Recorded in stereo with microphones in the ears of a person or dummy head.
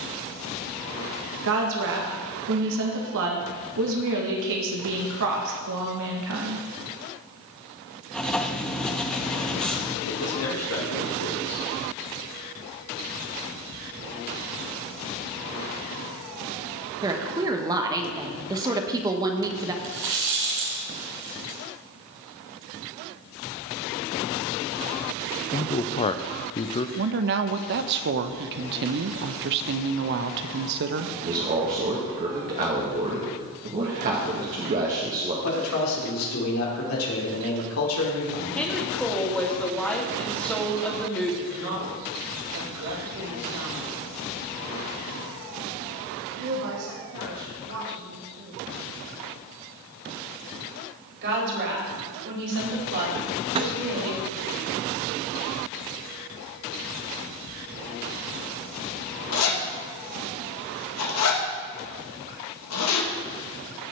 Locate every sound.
1.4 s a woman speaking: 70° right (ahead or behind), 1.8 m
8.1 s writing: centre (ahead or behind), 1.0 m
10.1 s a man speaking: 80° left, 2.5 m
17.0 s a woman speaking: 20° right (ahead or behind), 1.4 m
19.8 s a rattle: 55° right (ahead or behind), 3 m
25.5 s a man speaking: 30° left (ahead or behind), 0.7 m
27.0 s a woman speaking: 55° right (ahead or behind), 0.9 m
31.2 s a man speaking: 40° right (ahead or behind), 2 m
35.4 s a man speaking: 85° left, 4 m
38.5 s a woman speaking: 5° left (ahead or behind), 2 m
41.4 s a man speaking: 75° right (ahead or behind), 4 m
46.4 s a woman speaking: 75° right (ahead or behind), 2 m
51.2 s a woman speaking: 55° right (ahead or behind), 4.5 m
53.1 s a drawer: 25° right (ahead or behind), 0.9 m
59.3 s a zipper: 85° left, 2.5 m